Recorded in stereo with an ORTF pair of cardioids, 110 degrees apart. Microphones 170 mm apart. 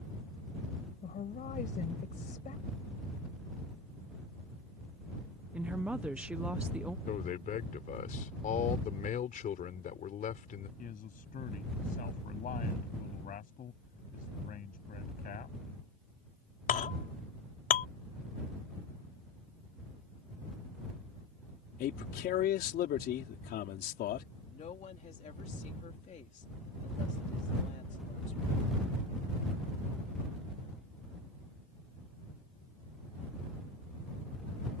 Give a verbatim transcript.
The horizon expect. In her mother, she lost the only. So they begged of us, all the male children that were left in the. He is a sturdy, self-reliant little rascal. Is the range-bred cat. A precarious liberty, the Commons thought. No one has ever seen her face, unless it is Lancelot's.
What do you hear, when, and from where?
1.0 s a woman speaking: 50° left
5.5 s a woman speaking: 5° right
7.1 s a man speaking: 50° left
10.8 s a man speaking: 55° left
16.7 s a clink: 55° left
21.8 s a man speaking: 70° left
24.5 s a woman speaking: 45° left